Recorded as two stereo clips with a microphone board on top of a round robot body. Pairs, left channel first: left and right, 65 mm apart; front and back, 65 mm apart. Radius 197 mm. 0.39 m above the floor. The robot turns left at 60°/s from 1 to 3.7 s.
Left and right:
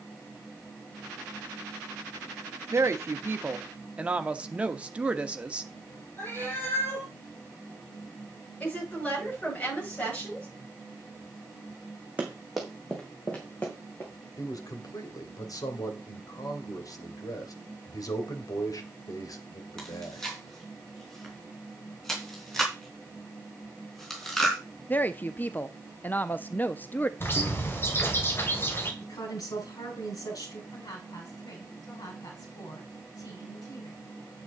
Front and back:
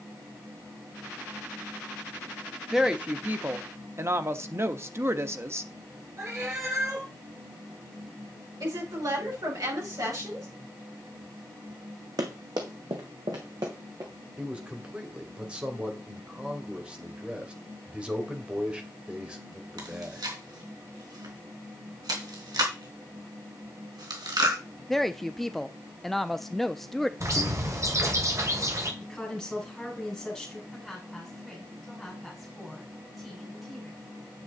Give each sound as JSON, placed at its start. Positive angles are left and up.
{"t": 2.7, "sound": "a woman speaking", "azimuth_deg": -95, "distance_m": 1.4}
{"t": 6.2, "sound": "a cat meowing", "azimuth_deg": 140, "distance_m": 8.0}
{"t": 8.6, "sound": "a woman speaking", "azimuth_deg": 155, "distance_m": 8.5}
{"t": 12.2, "sound": "running footsteps", "azimuth_deg": -160, "distance_m": 1.7}
{"t": 14.4, "sound": "a man speaking", "azimuth_deg": 105, "distance_m": 2.5}
{"t": 19.8, "sound": "chewing", "azimuth_deg": 175, "distance_m": 3.0}
{"t": 24.9, "sound": "a woman speaking", "azimuth_deg": 85, "distance_m": 0.8}
{"t": 27.2, "sound": "a bird", "azimuth_deg": 140, "distance_m": 2.0}
{"t": 29.0, "sound": "a woman speaking", "azimuth_deg": 85, "distance_m": 6.0}
{"t": 30.7, "sound": "a woman speaking", "azimuth_deg": 90, "distance_m": 6.0}